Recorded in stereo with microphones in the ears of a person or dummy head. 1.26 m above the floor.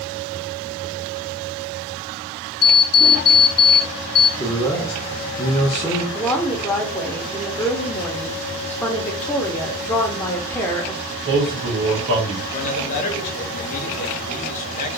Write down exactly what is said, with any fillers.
To the left, Nielsen. Along the driveway in the early morning spun a Victoria drawn by a pair of... Close the door,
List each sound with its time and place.
2.6 s an alarm clock: 25° left (ahead or behind), 0.7 m
4.4 s a man speaking: 15° left (ahead or behind), 0.9 m
6.2 s a woman speaking: 15° left (ahead or behind), 0.9 m
11.1 s a man speaking: 60° right (ahead or behind), 2 m
12.5 s a man speaking: 45° left (ahead or behind), 1.2 m